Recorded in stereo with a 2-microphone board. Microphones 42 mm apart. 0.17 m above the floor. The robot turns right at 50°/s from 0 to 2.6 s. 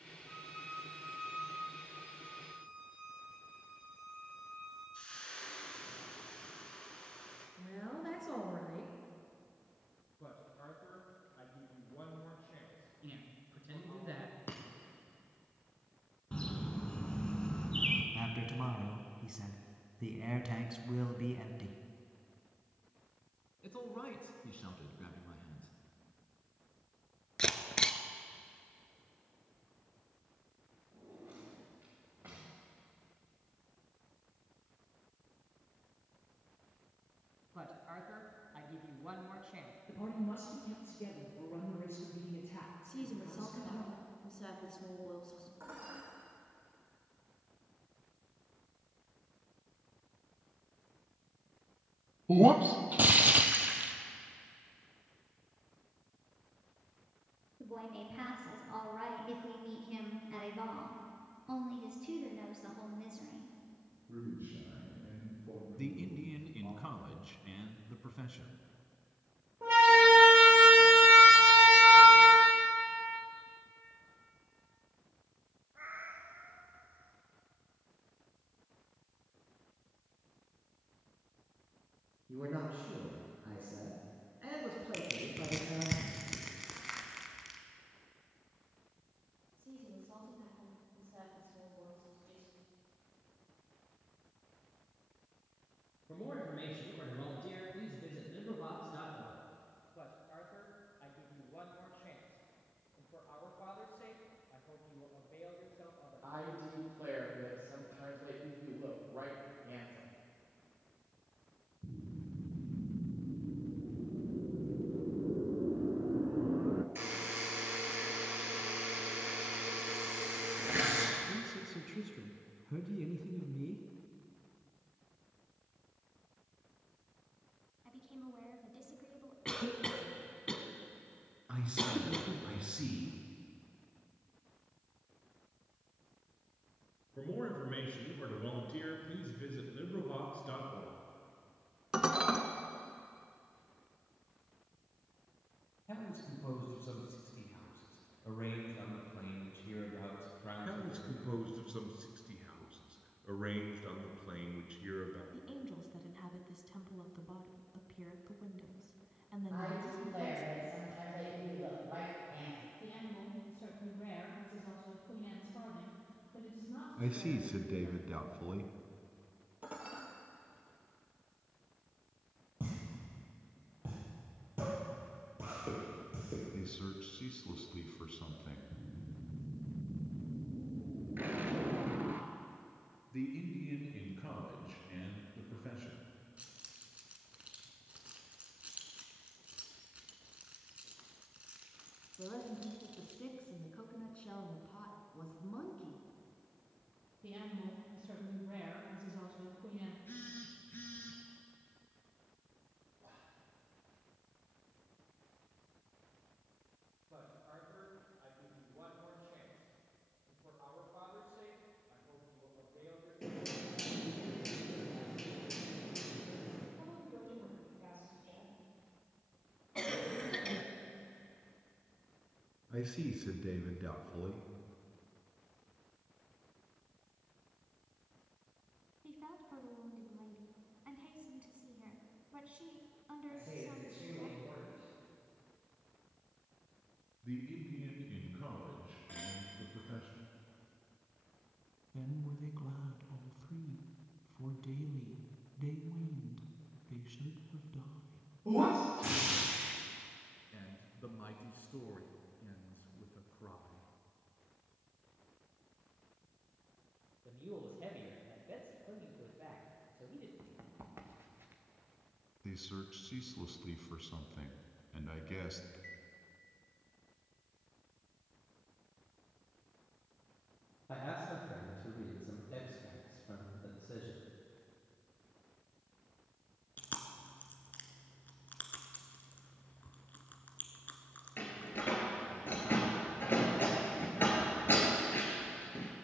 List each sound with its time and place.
0.2 s a violin: 135° left, 7.5 m; by 4.8 s 105° right, 7.5 m
4.9 s frying: 25° left (ahead or behind), 2.0 m
7.6 s a woman speaking: 5° left (ahead or behind), 3 m
10.2 s a woman speaking: 55° left (ahead or behind), 2.5 m
13.0 s a man speaking: 50° right (ahead or behind), 2.5 m
14.5 s breaking glass: 65° left (ahead or behind), 2 m
16.3 s a bird: 25° left (ahead or behind), 1.4 m
18.1 s a man speaking: 20° right (ahead or behind), 1.3 m
23.6 s a man speaking: 35° left (ahead or behind), 1.5 m
27.4 s a camera shutter: 15° left (ahead or behind), 0.7 m
30.9 s a drawer: 85° right, 6.5 m
37.5 s a woman speaking: 25° right (ahead or behind), 1.1 m
39.9 s a woman speaking: 65° left (ahead or behind), 3.5 m
42.9 s a woman speaking: 15° left (ahead or behind), 2 m
45.6 s dishes clattering: 80° right, 5.5 m
52.3 s breaking glass: 45° right (ahead or behind), 1.0 m
57.6 s a woman speaking: 25° right (ahead or behind), 2.5 m
64.1 s a man speaking: 75° right (ahead or behind), 7 m
65.8 s a man speaking: 10° right (ahead or behind), 1.1 m
69.6 s a siren: 70° right (ahead or behind), 5.5 m; by 72.3 s 55° right (ahead or behind), 4 m
75.8 s a cat meowing: 50° right (ahead or behind), 1.0 m
82.3 s a man speaking: 50° right (ahead or behind), 2.5 m
84.9 s crushing: centre (ahead or behind), 1.5 m
89.6 s a woman speaking: 65° right (ahead or behind), 7 m
96.1 s a man speaking: 40° left (ahead or behind), 2.5 m
100.0 s a woman speaking: 50° left (ahead or behind), 3 m
106.2 s a woman speaking: 70° right (ahead or behind), 5.5 m
111.8 s a whoosh: 50° right (ahead or behind), 0.8 m
117.0 s a buzzer: 60° right (ahead or behind), 3 m
121.3 s a man speaking: centre (ahead or behind), 1.2 m
127.8 s a woman speaking: 15° right (ahead or behind), 1.5 m
129.4 s a cough: 20° left (ahead or behind), 1.5 m
131.5 s a man speaking: 25° right (ahead or behind), 2.5 m
137.2 s a man speaking: 35° left (ahead or behind), 2 m
141.9 s dishes clattering: 20° right (ahead or behind), 1.2 m
145.9 s a man speaking: 70° left (ahead or behind), 4.5 m
150.7 s a man speaking: 25° right (ahead or behind), 1.9 m
155.3 s a woman speaking: 10° right (ahead or behind), 1.3 m
159.5 s a woman speaking: 50° right (ahead or behind), 6 m
162.8 s a woman speaking: 60° left (ahead or behind), 4 m
167.0 s a man speaking: 35° right (ahead or behind), 1.2 m
169.6 s dishes clattering: 35° right (ahead or behind), 2.5 m
172.6 s a pop: 60° right (ahead or behind), 5.5 m
176.5 s a man speaking: 25° left (ahead or behind), 1.5 m
178.7 s a whoosh: 40° right (ahead or behind), 1.2 m
181.2 s an explosion: 55° right (ahead or behind), 1.1 m
183.1 s a man speaking: 10° right (ahead or behind), 3.5 m
186.4 s keys jangling: 35° right (ahead or behind), 1.4 m
192.2 s a woman speaking: 30° left (ahead or behind), 1.9 m
197.2 s a woman speaking: 40° right (ahead or behind), 3 m
200.1 s a phone buzzing: 60° left (ahead or behind), 1.7 m
203.0 s whispering: 75° right (ahead or behind), 6 m
207.1 s a woman speaking: 75° right (ahead or behind), 6 m
213.2 s knocking: 15° left (ahead or behind), 2.5 m
216.8 s a woman speaking: 60° right (ahead or behind), 7.5 m
219.8 s a cough: 20° left (ahead or behind), 1.3 m
222.7 s a man speaking: 15° right (ahead or behind), 1.7 m
229.0 s a woman speaking: 30° right (ahead or behind), 1.7 m
233.3 s a man speaking: 70° right (ahead or behind), 7 m
237.2 s a man speaking: 45° right (ahead or behind), 3 m
239.1 s a clink: 45° left (ahead or behind), 5.5 m
241.9 s a woman speaking: centre (ahead or behind), 1.6 m
248.4 s breaking glass: 85° right, 6.5 m
250.5 s a man speaking: 50° left (ahead or behind), 1.5 m
257.2 s a man speaking: 50° right (ahead or behind), 3.5 m
260.4 s running footsteps: 85° right, 2.5 m; by 261.6 s 60° right (ahead or behind), 2.0 m
262.4 s a man speaking: 5° right (ahead or behind), 1.1 m
265.7 s a microwave: 20° left (ahead or behind), 1.1 m
270.9 s a man speaking: 45° left (ahead or behind), 4 m
276.8 s chewing: 45° left (ahead or behind), 1.1 m
281.4 s a door slam: 55° left (ahead or behind), 2.5 m